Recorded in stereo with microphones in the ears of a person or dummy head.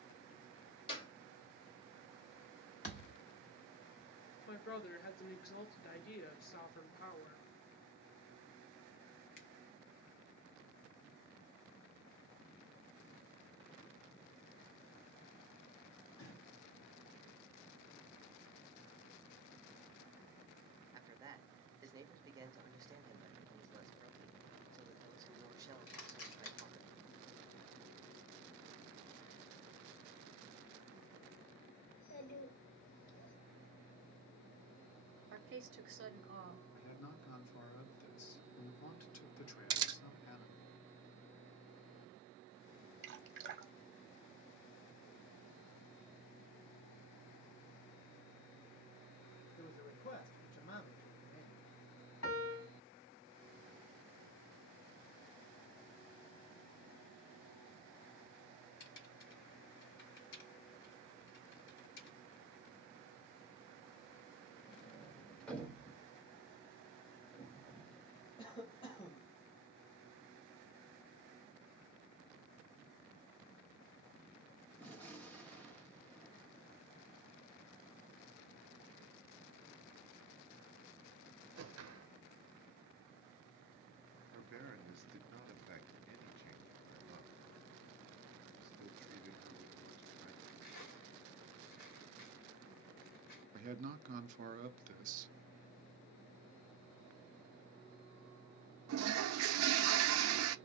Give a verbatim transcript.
My brother has an exalted idea of sovereign power. After that, his neighbors began to understand him better and was less grumpy, so that those who wore shells would soon try talking to him. I do. Our pace took sudden awe. I had not gone far out of this when Levant took the trail of some animal. There was a request which Amado should be made. Her barrenness did not affect any change in my love. I still treated her with much kindness. I had not gone far up this.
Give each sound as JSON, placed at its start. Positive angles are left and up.
{"t": 0.9, "sound": "a clap", "side_deg": 30, "distance_m": 1.2}
{"t": 2.8, "sound": "a thud", "side_deg": 50, "distance_m": 1.5}
{"t": 4.5, "sound": "a woman speaking", "side_deg": 40, "distance_m": 0.7}
{"t": 9.4, "sound": "a finger snap", "side_deg": 45, "distance_m": 0.8}
{"t": 16.2, "sound": "breathing", "side_deg": 65, "distance_m": 1.0}
{"t": 20.9, "sound": "a man speaking", "side_deg": -15, "distance_m": 0.8}
{"t": 25.9, "sound": "crushing", "side_deg": 70, "distance_m": 1.4}
{"t": 31.9, "sound": "a child speaking", "side_deg": 60, "distance_m": 1.8}
{"t": 35.3, "sound": "a woman speaking", "side_deg": -65, "distance_m": 0.7}
{"t": 36.7, "sound": "a man speaking", "side_deg": 70, "distance_m": 1.0}
{"t": 39.7, "sound": "a camera shutter", "side_deg": -20, "distance_m": 0.6}
{"t": 43.0, "sound": "dripping", "side_deg": -60, "distance_m": 0.8}
{"t": 49.6, "sound": "a man speaking", "side_deg": 35, "distance_m": 0.7}
{"t": 52.2, "sound": "a piano", "side_deg": 70, "distance_m": 1.7}
{"t": 58.8, "sound": "typing on a keyboard", "side_deg": 65, "distance_m": 1.9}
{"t": 64.7, "sound": "a sliding door", "side_deg": 5, "distance_m": 1.1}
{"t": 68.4, "sound": "a cough", "side_deg": 20, "distance_m": 0.8}
{"t": 74.8, "sound": "a gunshot", "side_deg": 15, "distance_m": 1.0}
{"t": 81.5, "sound": "a whoosh", "side_deg": -80, "distance_m": 0.7}
{"t": 84.3, "sound": "a man speaking", "side_deg": -55, "distance_m": 0.7}
{"t": 90.4, "sound": "cutlery clinking", "side_deg": 65, "distance_m": 1.8}
{"t": 93.5, "sound": "a man speaking", "side_deg": -40, "distance_m": 0.5}
{"t": 98.9, "sound": "a toilet flushing", "side_deg": -80, "distance_m": 0.5}